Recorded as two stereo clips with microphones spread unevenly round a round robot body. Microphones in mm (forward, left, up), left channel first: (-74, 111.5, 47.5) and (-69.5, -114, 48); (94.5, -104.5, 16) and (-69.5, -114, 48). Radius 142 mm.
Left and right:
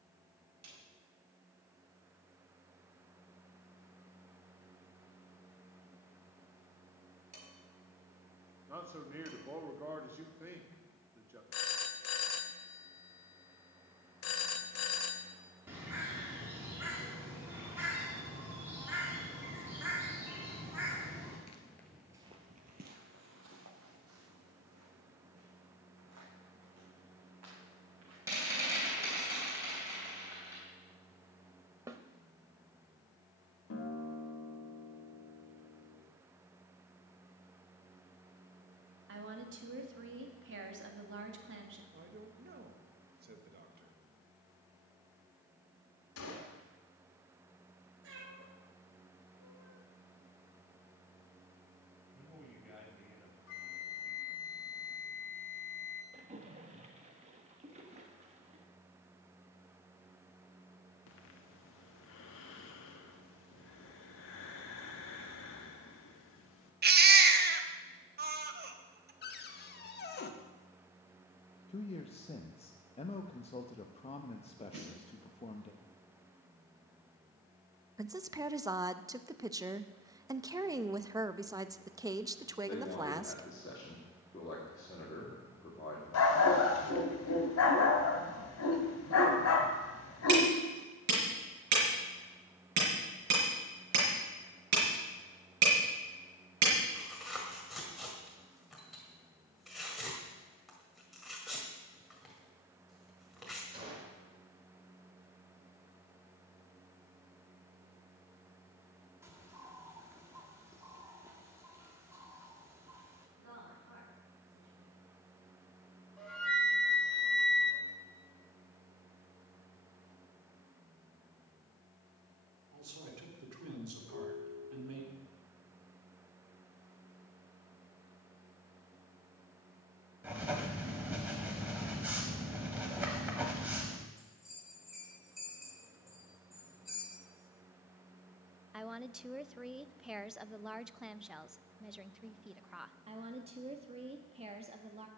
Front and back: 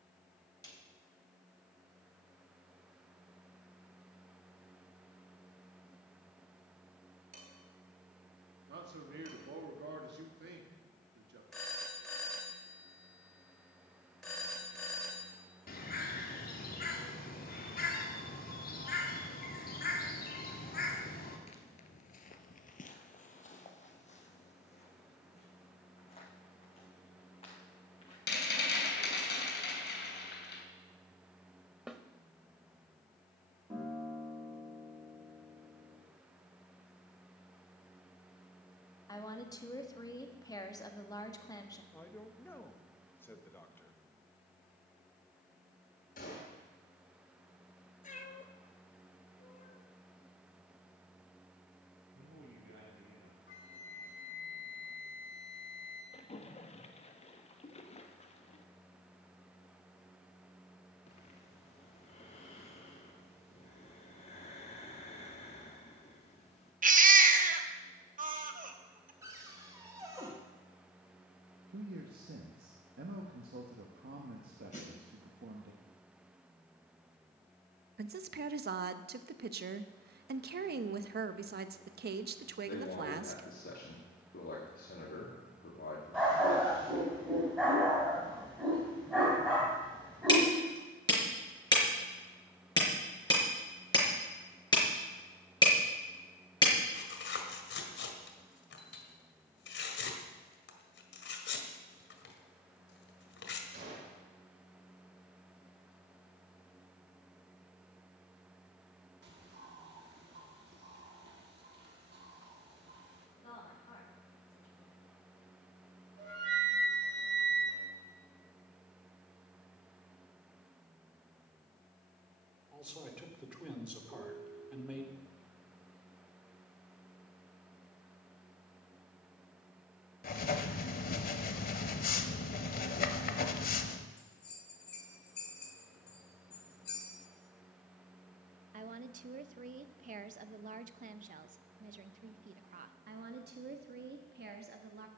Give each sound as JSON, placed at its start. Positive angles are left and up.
{"t": 0.6, "sound": "a snare drum", "azimuth_deg": -65, "distance_m": 4.5}
{"t": 7.3, "sound": "dishes clattering", "azimuth_deg": -145, "distance_m": 4.5}
{"t": 8.7, "sound": "a man speaking", "azimuth_deg": -170, "distance_m": 1.9}
{"t": 11.5, "sound": "a phone ringing", "azimuth_deg": 90, "distance_m": 0.9}
{"t": 15.7, "sound": "a bird", "azimuth_deg": -10, "distance_m": 2.0}
{"t": 21.5, "sound": "footsteps", "azimuth_deg": 50, "distance_m": 0.8}
{"t": 28.3, "sound": "a rattle", "azimuth_deg": -10, "distance_m": 3.5}
{"t": 31.9, "sound": "a snare drum", "azimuth_deg": -135, "distance_m": 0.6}
{"t": 33.7, "sound": "a guitar", "azimuth_deg": 105, "distance_m": 2.0}
{"t": 39.1, "sound": "a woman speaking", "azimuth_deg": -60, "distance_m": 1.8}
{"t": 41.9, "sound": "a man speaking", "azimuth_deg": -60, "distance_m": 1.2}
{"t": 46.2, "sound": "a gunshot", "azimuth_deg": 55, "distance_m": 1.8}
{"t": 48.0, "sound": "a cat meowing", "azimuth_deg": -40, "distance_m": 1.7}
{"t": 52.1, "sound": "a man speaking", "azimuth_deg": -175, "distance_m": 5.5}
{"t": 53.5, "sound": "a flute", "azimuth_deg": 55, "distance_m": 1.1}
{"t": 56.1, "sound": "a splash", "azimuth_deg": -30, "distance_m": 1.3}
{"t": 61.1, "sound": "breathing", "azimuth_deg": 60, "distance_m": 1.1}
{"t": 66.8, "sound": "a baby crying", "azimuth_deg": -135, "distance_m": 1.2}
{"t": 69.2, "sound": "a cupboard door", "azimuth_deg": 100, "distance_m": 1.3}
{"t": 71.7, "sound": "a man speaking", "azimuth_deg": 150, "distance_m": 1.0}
{"t": 74.7, "sound": "a snare drum", "azimuth_deg": -40, "distance_m": 5.0}
{"t": 78.0, "sound": "a woman speaking", "azimuth_deg": -160, "distance_m": 0.8}
{"t": 82.7, "sound": "a man speaking", "azimuth_deg": 15, "distance_m": 1.8}
{"t": 86.1, "sound": "a dog barking", "azimuth_deg": 100, "distance_m": 2.5}
{"t": 90.3, "sound": "hammering", "azimuth_deg": -60, "distance_m": 5.0}
{"t": 97.0, "sound": "tearing paper", "azimuth_deg": 0, "distance_m": 1.6}
{"t": 103.7, "sound": "a gunshot", "azimuth_deg": -155, "distance_m": 4.5}
{"t": 109.2, "sound": "a bird", "azimuth_deg": -165, "distance_m": 2.5}
{"t": 113.4, "sound": "a woman speaking", "azimuth_deg": -50, "distance_m": 5.5}
{"t": 116.2, "sound": "a flute", "azimuth_deg": 180, "distance_m": 2.0}
{"t": 122.7, "sound": "a man speaking", "azimuth_deg": -90, "distance_m": 3.0}
{"t": 124.1, "sound": "a ringtone", "azimuth_deg": -175, "distance_m": 3.0}
{"t": 130.2, "sound": "writing", "azimuth_deg": -10, "distance_m": 0.7}
{"t": 134.2, "sound": "a bell", "azimuth_deg": 0, "distance_m": 3.0}
{"t": 138.7, "sound": "a woman speaking", "azimuth_deg": -175, "distance_m": 0.5}
{"t": 143.1, "sound": "a woman speaking", "azimuth_deg": -155, "distance_m": 1.1}